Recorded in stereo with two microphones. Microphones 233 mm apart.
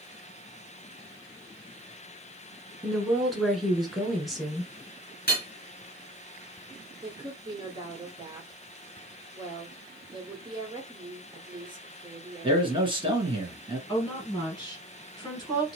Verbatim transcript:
In the world where he was going soon. There could be no doubt of that. Well, there would be a retinue, at least, for the... There is no stone here. Oh, not much. From twelve to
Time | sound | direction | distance
2.8 | a woman speaking | centre (ahead or behind) | 1.2 m
5.3 | hammering | 40° left (ahead or behind) | 1.4 m
7.0 | a woman speaking | 20° right (ahead or behind) | 2.0 m
12.4 | a man speaking | 20° right (ahead or behind) | 1.6 m
13.9 | a woman speaking | 15° left (ahead or behind) | 1.9 m